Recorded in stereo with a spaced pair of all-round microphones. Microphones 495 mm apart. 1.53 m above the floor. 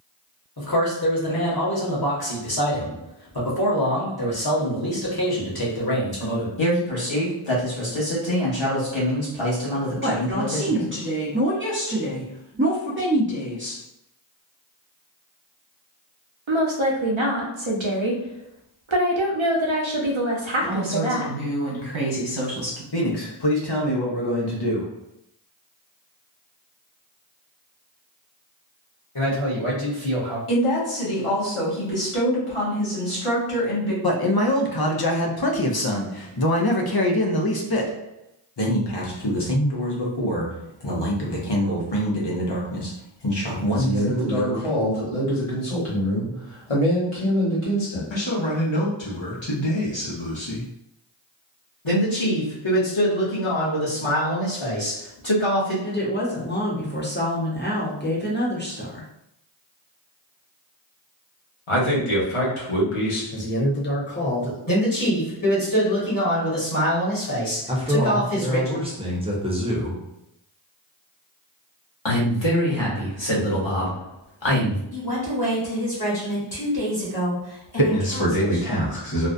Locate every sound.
0.6 s a man speaking: 45° left (ahead or behind), 0.9 m
6.6 s a man speaking: 65° left (ahead or behind), 1.2 m
10.0 s a woman speaking: 25° right (ahead or behind), 0.5 m
16.5 s a woman speaking: 65° right (ahead or behind), 0.7 m
20.6 s a woman speaking: 65° right (ahead or behind), 1.0 m
22.9 s a man speaking: 50° left (ahead or behind), 0.8 m
29.1 s a man speaking: 55° left (ahead or behind), 0.9 m
30.5 s a woman speaking: 80° left, 1.2 m
34.0 s a man speaking: 50° left (ahead or behind), 0.5 m
38.6 s a man speaking: 55° left (ahead or behind), 0.8 m
43.7 s a man speaking: 85° left, 1.2 m
48.1 s a man speaking: 60° left (ahead or behind), 0.8 m
51.9 s a man speaking: 65° left (ahead or behind), 1.0 m
55.8 s a woman speaking: 20° left (ahead or behind), 0.6 m
61.7 s a man speaking: 75° left (ahead or behind), 1.1 m
63.3 s a man speaking: 20° left (ahead or behind), 0.8 m
64.7 s a man speaking: 40° left (ahead or behind), 1.2 m
67.7 s a man speaking: 10° right (ahead or behind), 0.6 m
72.0 s a man speaking: 60° left (ahead or behind), 1.0 m
74.9 s a woman speaking: 50° left (ahead or behind), 1.1 m
77.8 s a man speaking: 45° left (ahead or behind), 1.0 m